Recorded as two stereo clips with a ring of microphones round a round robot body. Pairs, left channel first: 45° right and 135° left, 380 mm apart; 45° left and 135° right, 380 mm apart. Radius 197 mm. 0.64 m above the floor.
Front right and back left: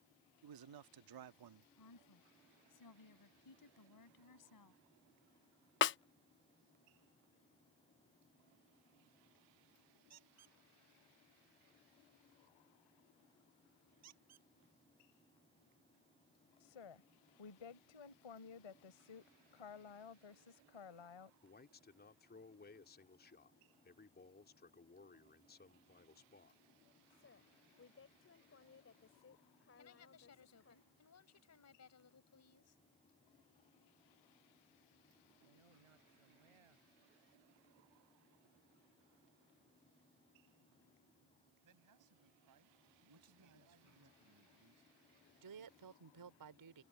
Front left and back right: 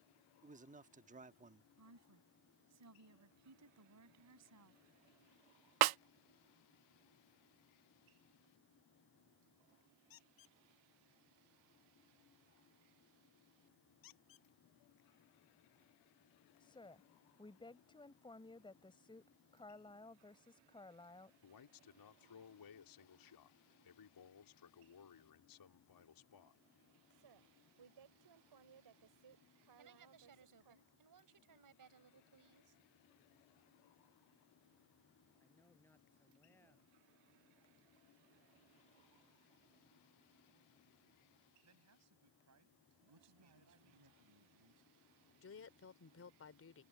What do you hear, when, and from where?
0.4 s a man speaking: 155° left
1.8 s a woman speaking: 85° right
5.8 s a snare drum: 105° right
10.1 s a squeak: 85° left
16.6 s a woman speaking: 35° right
21.4 s a man speaking: 20° left
27.1 s a woman speaking: 105° right
29.8 s a woman speaking: 95° right
35.4 s a man speaking: 130° left
41.6 s a man speaking: 175° left
43.1 s a man speaking: 175° right
45.4 s a woman speaking: 100° left